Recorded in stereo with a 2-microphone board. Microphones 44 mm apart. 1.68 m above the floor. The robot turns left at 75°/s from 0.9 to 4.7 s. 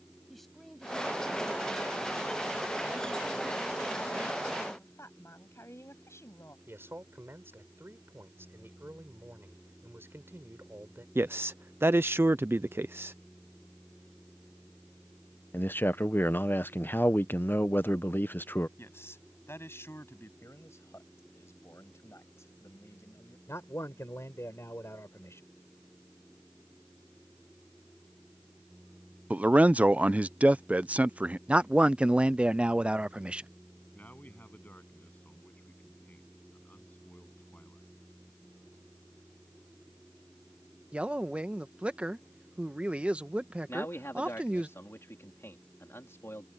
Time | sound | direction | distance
0.3 | a woman speaking | straight ahead | ?
6.7 | a man speaking | 60° right (ahead or behind) | ?
11.2 | a man speaking | 60° right (ahead or behind) | ?
15.5 | a man speaking | 50° left (ahead or behind) | ?
18.8 | a man speaking | 60° left (ahead or behind) | ?
20.4 | a man speaking | 80° left | ?
23.5 | a man speaking | 85° left | ?
29.3 | a man speaking | 30° right (ahead or behind) | ?
31.5 | a man speaking | 20° right (ahead or behind) | ?
33.9 | a man speaking | 35° left (ahead or behind) | ?
40.9 | a man speaking | 25° right (ahead or behind) | ?
43.7 | a man speaking | 70° left (ahead or behind) | ?